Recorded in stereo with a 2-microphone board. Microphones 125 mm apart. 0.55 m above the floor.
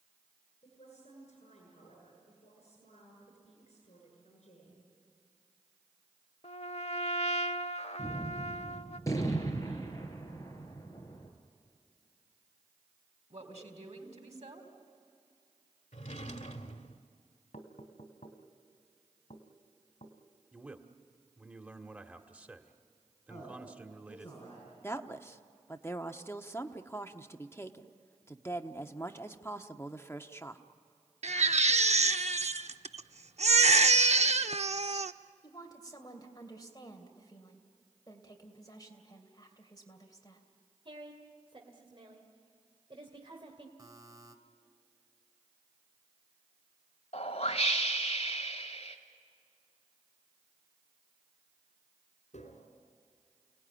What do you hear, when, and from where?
0.6 s a woman speaking: 60° left (ahead or behind), 8 m
6.4 s a trumpet: 60° left (ahead or behind), 0.5 m
8.0 s a gunshot: 25° left (ahead or behind), 3 m
13.3 s a woman speaking: 60° right (ahead or behind), 4 m
15.9 s a drawer: 70° left (ahead or behind), 1.3 m
17.5 s knocking: 80° left, 2.5 m
20.5 s a man speaking: 10° right (ahead or behind), 1.5 m
23.3 s a man speaking: 25° left (ahead or behind), 6.5 m
24.8 s a woman speaking: 20° left (ahead or behind), 1.0 m
31.2 s a baby crying: 65° right (ahead or behind), 0.7 m
35.4 s a woman speaking: 30° left (ahead or behind), 3 m
40.9 s a woman speaking: 45° right (ahead or behind), 2.5 m
43.8 s a buzzer: 40° right (ahead or behind), 2.5 m
47.1 s a whoosh: 60° left (ahead or behind), 1.8 m
52.3 s tapping: 70° left (ahead or behind), 3 m